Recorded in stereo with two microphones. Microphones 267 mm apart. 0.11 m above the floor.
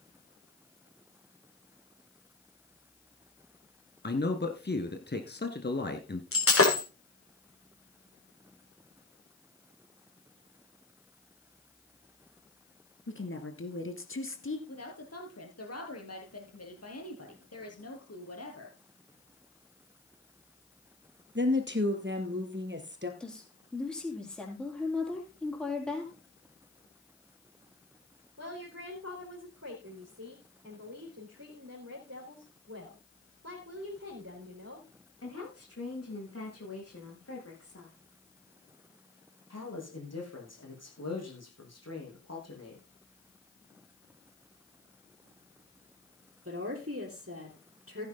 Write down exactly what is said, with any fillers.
I know but few that take such a delight in... We can never do it. It's too steep. Without the thumbprint, the robbery might have been committed by anybody. There is no clue whatever. Then the two of them moving as still... Does Lucy resemble her mother? Inquired Beth. Well, your grandfather was a Quaker, you see, and believed in treating them red devils well. Like William Penn done, you know. And how strange an infatuation on Frederick's side. Palace indifference and explosions from strain alternate. But Orpheus said, Turk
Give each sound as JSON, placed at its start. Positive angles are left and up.
{"t": 4.0, "sound": "a man speaking", "side_deg": 40, "distance_m": 1.4}
{"t": 6.3, "sound": "breaking glass", "side_deg": 55, "distance_m": 5.0}
{"t": 13.1, "sound": "a woman speaking", "side_deg": 50, "distance_m": 2.0}
{"t": 14.7, "sound": "a woman speaking", "side_deg": 65, "distance_m": 3.5}
{"t": 21.4, "sound": "a woman speaking", "side_deg": -45, "distance_m": 2.5}
{"t": 23.2, "sound": "a woman speaking", "side_deg": 5, "distance_m": 4.0}
{"t": 28.4, "sound": "a woman speaking", "side_deg": -65, "distance_m": 4.0}
{"t": 35.2, "sound": "a woman speaking", "side_deg": 60, "distance_m": 7.5}
{"t": 39.5, "sound": "a man speaking", "side_deg": 70, "distance_m": 6.0}
{"t": 46.5, "sound": "a woman speaking", "side_deg": -55, "distance_m": 3.5}